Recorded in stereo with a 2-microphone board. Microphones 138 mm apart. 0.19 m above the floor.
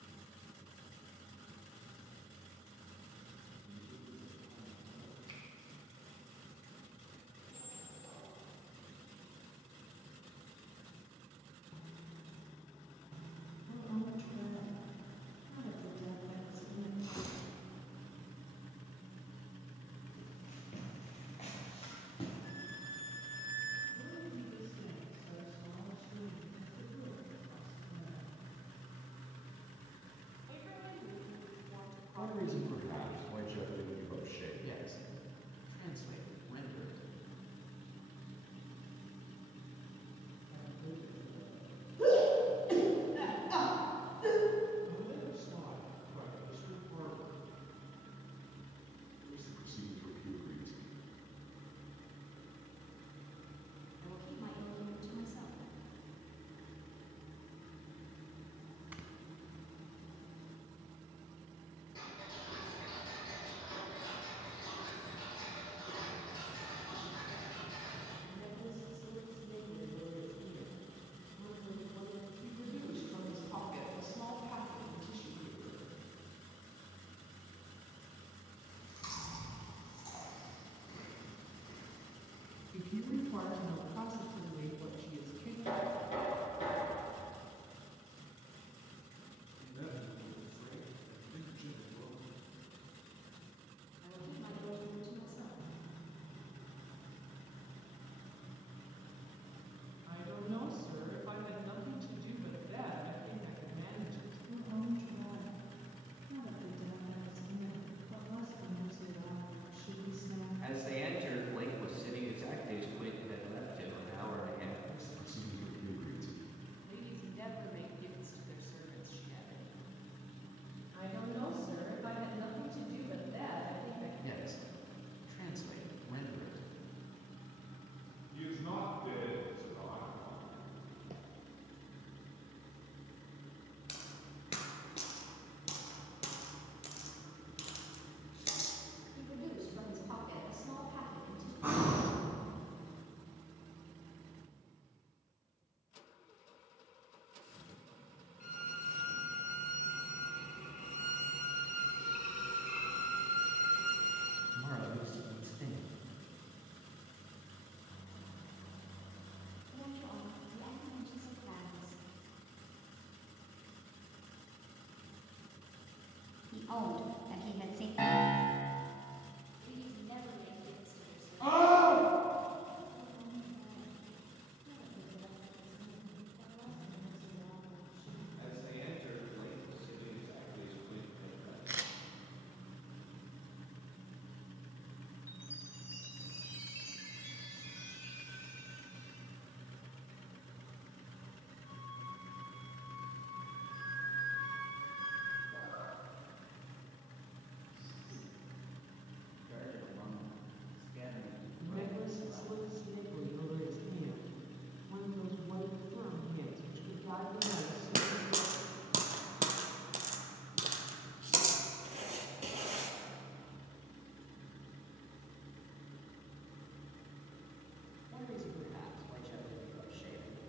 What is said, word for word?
One reason, perhaps, why Jeff didn't give up Shay. Yes. Translate. Render. A later slide, but the script harbor. Where's the proceedings for puberty? I will keep my ill humor to myself. To be produced from this pocket a small packet of tissue paper. If you require to know positively what she is capable of. Inevitably afraid and energetic alone. I will keep my ill humor to myself. I don't know, sir. If I had nothing to do but that, I think I could manage it. Your own tribe. Not of the death that is near, but less than mercy at all. Should we snare? As they entered, Blake was sitting exactly as Quinn had left him an hour and a half. What's the proceedings for puberty? Ladies never make gifts to their servants, she added. I don't know, sir. If I had nothing to do but that, I think I could. Yes. Translate. Render. He is not dead, said I. He produced from his pocket a small packet of tissue. Marlowe's meets Finn. Commander On, the apprehensions are groundless. He owned that he had seen. Ladies never make gifts to their servants. Oh! Your own tribe. Not of the death that is near, but less than mercy at all. Should we... As they entered, Blake was sitting exactly as Quinn had left him. Guarded along scattering the necklace slipped stiffly over his hand. One of those white, firm hands which could guide the knife so easily. One reason, perhaps, why Jeff didn't give up Shay.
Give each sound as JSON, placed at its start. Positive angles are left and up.
{"t": 3.6, "sound": "a man speaking", "side_deg": 0, "distance_m": 1.4}
{"t": 5.3, "sound": "a finger snap", "side_deg": -35, "distance_m": 1.7}
{"t": 7.5, "sound": "a squeak", "side_deg": -30, "distance_m": 1.9}
{"t": 13.7, "sound": "a woman speaking", "side_deg": 50, "distance_m": 2.0}
{"t": 17.0, "sound": "tearing paper", "side_deg": 30, "distance_m": 0.9}
{"t": 20.1, "sound": "footsteps", "side_deg": 75, "distance_m": 1.8}
{"t": 22.4, "sound": "a violin", "side_deg": 25, "distance_m": 2.0}
{"t": 23.9, "sound": "a woman speaking", "side_deg": 40, "distance_m": 2.5}
{"t": 30.5, "sound": "a woman speaking", "side_deg": -25, "distance_m": 1.0}
{"t": 32.2, "sound": "a man speaking", "side_deg": 20, "distance_m": 1.1}
{"t": 34.6, "sound": "a man speaking", "side_deg": 40, "distance_m": 1.3}
{"t": 40.5, "sound": "a man speaking", "side_deg": 55, "distance_m": 2.0}
{"t": 42.0, "sound": "a shout", "side_deg": 10, "distance_m": 1.6}
{"t": 44.9, "sound": "a man speaking", "side_deg": -35, "distance_m": 1.6}
{"t": 49.2, "sound": "a man speaking", "side_deg": 15, "distance_m": 2.0}
{"t": 54.0, "sound": "a woman speaking", "side_deg": 25, "distance_m": 1.6}
{"t": 58.9, "sound": "snoring", "side_deg": -15, "distance_m": 0.6}
{"t": 62.0, "sound": "ticking", "side_deg": 35, "distance_m": 3.0}
{"t": 68.2, "sound": "a woman speaking", "side_deg": 20, "distance_m": 1.3}
{"t": 72.4, "sound": "a woman speaking", "side_deg": 10, "distance_m": 2.0}
{"t": 78.6, "sound": "chewing", "side_deg": 35, "distance_m": 1.5}
{"t": 82.7, "sound": "a woman speaking", "side_deg": 0, "distance_m": 1.9}
{"t": 85.7, "sound": "knocking", "side_deg": 65, "distance_m": 2.5}
{"t": 89.6, "sound": "a man speaking", "side_deg": 40, "distance_m": 1.8}
{"t": 94.0, "sound": "a woman speaking", "side_deg": 35, "distance_m": 2.5}
{"t": 100.1, "sound": "a woman speaking", "side_deg": -35, "distance_m": 1.3}
{"t": 104.5, "sound": "a woman speaking", "side_deg": -45, "distance_m": 3.0}
{"t": 110.6, "sound": "a man speaking", "side_deg": -10, "distance_m": 1.6}
{"t": 114.9, "sound": "a man speaking", "side_deg": 25, "distance_m": 1.0}
{"t": 116.8, "sound": "a woman speaking", "side_deg": 15, "distance_m": 1.1}
{"t": 120.9, "sound": "a woman speaking", "side_deg": -25, "distance_m": 1.9}
{"t": 124.2, "sound": "a man speaking", "side_deg": 30, "distance_m": 1.1}
{"t": 128.3, "sound": "a man speaking", "side_deg": 50, "distance_m": 2.0}
{"t": 131.1, "sound": "a bird", "side_deg": -75, "distance_m": 0.8}
{"t": 133.9, "sound": "a dropped coin", "side_deg": 50, "distance_m": 1.0}
{"t": 139.2, "sound": "a woman speaking", "side_deg": -35, "distance_m": 2.0}
{"t": 141.6, "sound": "breathing", "side_deg": -15, "distance_m": 1.5}
{"t": 148.4, "sound": "a violin", "side_deg": 75, "distance_m": 1.2}
{"t": 154.5, "sound": "a man speaking", "side_deg": -15, "distance_m": 1.1}
{"t": 157.9, "sound": "a microwave", "side_deg": 25, "distance_m": 0.8}
{"t": 159.7, "sound": "a woman speaking", "side_deg": 35, "distance_m": 1.7}
{"t": 166.5, "sound": "a woman speaking", "side_deg": 0, "distance_m": 1.0}
{"t": 168.0, "sound": "a piano", "side_deg": 25, "distance_m": 1.7}
{"t": 169.6, "sound": "a woman speaking", "side_deg": 45, "distance_m": 1.5}
{"t": 171.4, "sound": "a scream", "side_deg": 30, "distance_m": 1.3}
{"t": 172.9, "sound": "a woman speaking", "side_deg": 5, "distance_m": 3.0}
{"t": 178.4, "sound": "a man speaking", "side_deg": 40, "distance_m": 2.5}
{"t": 181.7, "sound": "a camera shutter", "side_deg": -20, "distance_m": 0.5}
{"t": 185.3, "sound": "a chime", "side_deg": 20, "distance_m": 1.0}
{"t": 191.7, "sound": "a flute", "side_deg": 70, "distance_m": 3.0}
{"t": 195.5, "sound": "a zipper", "side_deg": -40, "distance_m": 1.9}
{"t": 199.3, "sound": "a man speaking", "side_deg": -10, "distance_m": 2.0}
{"t": 201.6, "sound": "a woman speaking", "side_deg": -30, "distance_m": 1.3}
{"t": 207.4, "sound": "a dropped coin", "side_deg": -80, "distance_m": 0.7}
{"t": 211.8, "sound": "writing", "side_deg": -55, "distance_m": 1.0}
{"t": 218.1, "sound": "a man speaking", "side_deg": -5, "distance_m": 1.4}